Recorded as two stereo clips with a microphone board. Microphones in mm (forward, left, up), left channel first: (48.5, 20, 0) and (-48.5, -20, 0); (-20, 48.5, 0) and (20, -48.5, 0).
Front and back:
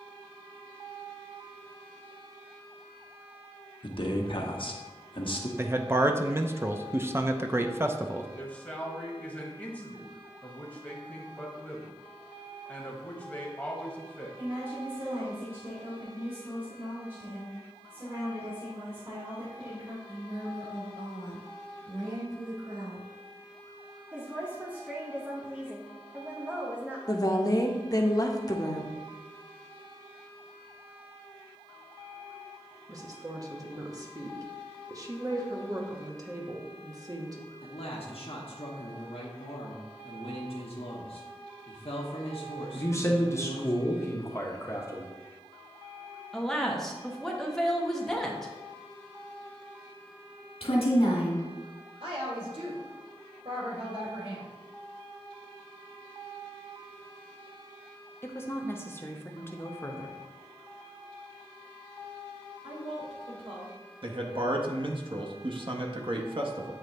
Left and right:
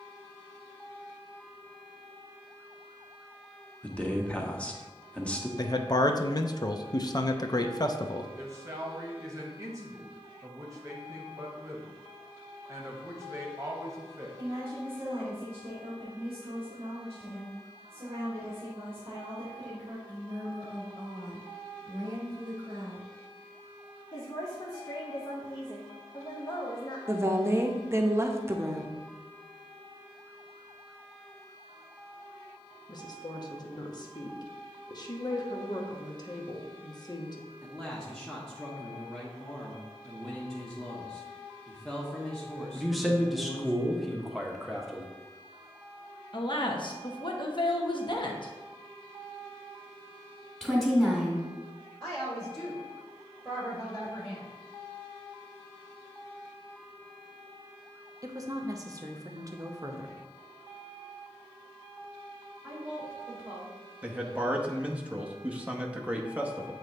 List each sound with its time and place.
3.8 s a man speaking: 35° left, 0.9 m
5.6 s a man speaking: 145° left, 0.5 m
8.4 s a man speaking: 45° right, 1.2 m
14.4 s a woman speaking: 125° right, 2.0 m
20.1 s a woman speaking: 120° right, 3 m
24.1 s a woman speaking: 135° left, 0.9 m
27.1 s a woman speaking: 15° right, 0.7 m
32.9 s a woman speaking: 155° left, 1.0 m
37.6 s a man speaking: 30° left, 0.9 m
42.7 s a man speaking: 20° left, 1.0 m
46.3 s a woman speaking: 105° left, 1.0 m
50.6 s a woman speaking: 20° left, 1.8 m
52.0 s a woman speaking: 165° right, 2.5 m
58.2 s a woman speaking: 35° right, 0.7 m
62.6 s a woman speaking: 145° right, 2.5 m
64.0 s a man speaking: 140° right, 0.8 m